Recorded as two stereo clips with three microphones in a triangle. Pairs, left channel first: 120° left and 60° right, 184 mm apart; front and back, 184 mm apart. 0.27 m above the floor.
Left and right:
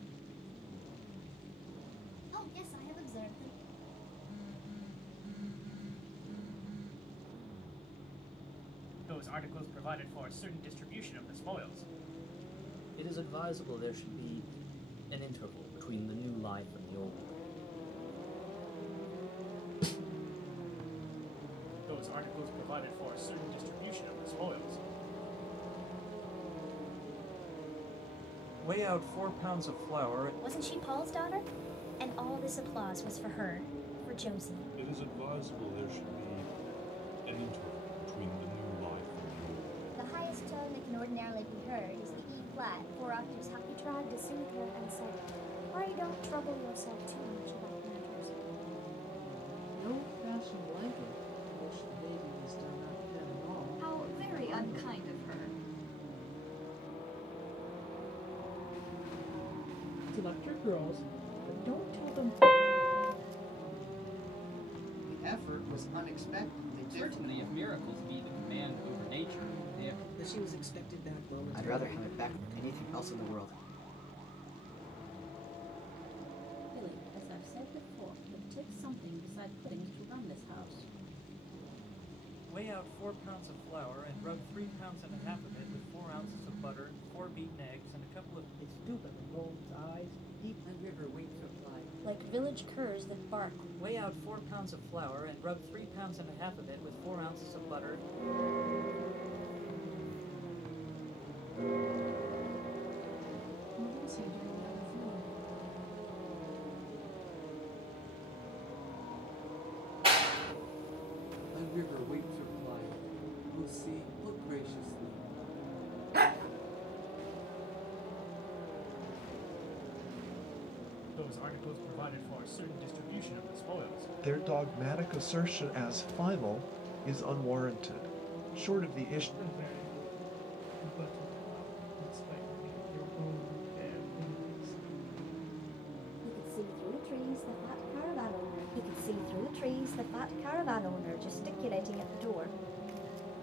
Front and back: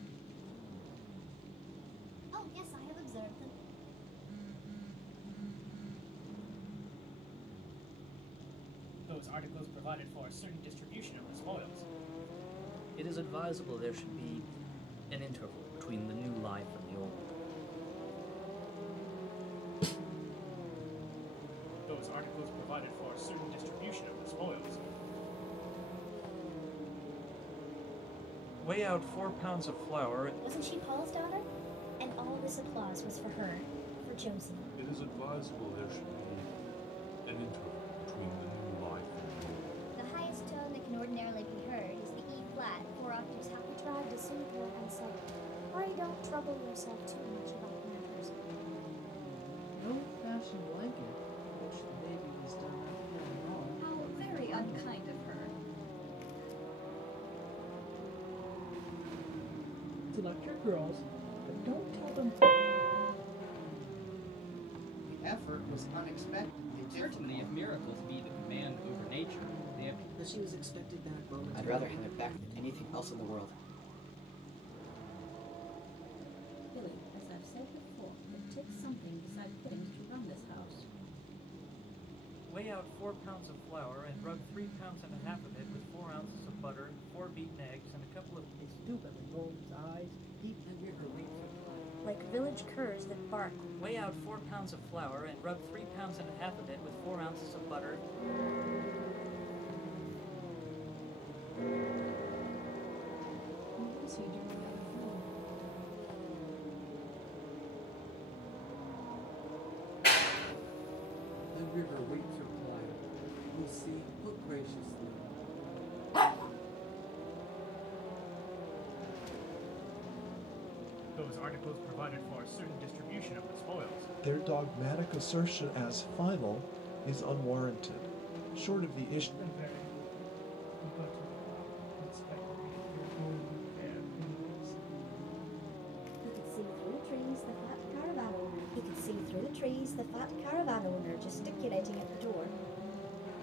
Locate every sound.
2.3 s a woman speaking: 135° left, 2.5 m
9.1 s a man speaking: 160° right, 1.8 m
13.0 s a man speaking: 95° left, 1.0 m
19.8 s a snare drum: 60° left, 2 m
21.9 s a man speaking: 20° right, 1.1 m
28.6 s a man speaking: 80° right, 1.0 m
30.4 s a woman speaking: 150° right, 1.5 m
34.8 s a man speaking: 50° right, 1.3 m
40.0 s a woman speaking: 5° left, 1.3 m
43.7 s a woman speaking: 170° left, 0.9 m
49.8 s a woman speaking: straight ahead, 2.0 m
53.8 s a woman speaking: 25° left, 3.5 m
60.1 s a woman speaking: 155° left, 1.3 m
62.4 s a piano: 150° right, 0.7 m
65.1 s a woman speaking: 25° right, 3 m
66.9 s a man speaking: straight ahead, 2.5 m
70.2 s a man speaking: 120° left, 2.5 m
71.5 s a man speaking: 50° left, 2.0 m
76.7 s a woman speaking: straight ahead, 3 m
82.5 s a man speaking: 65° left, 1.5 m
88.6 s a man speaking: 155° left, 1.0 m
90.6 s a man speaking: 5° left, 4 m
92.0 s a woman speaking: 55° right, 1.0 m
93.8 s a man speaking: 85° right, 1.4 m
98.2 s a bell: 25° right, 3 m
103.8 s a woman speaking: 15° left, 3 m
110.0 s a clap: 5° right, 3.5 m
111.5 s a man speaking: straight ahead, 3 m
116.1 s a dog barking: 55° right, 0.6 m
121.2 s a man speaking: 80° left, 1.1 m
124.2 s a man speaking: 20° left, 1.2 m
129.4 s a woman speaking: 5° left, 4.5 m
136.2 s a woman speaking: 5° left, 4 m
138.8 s a woman speaking: 20° left, 1.2 m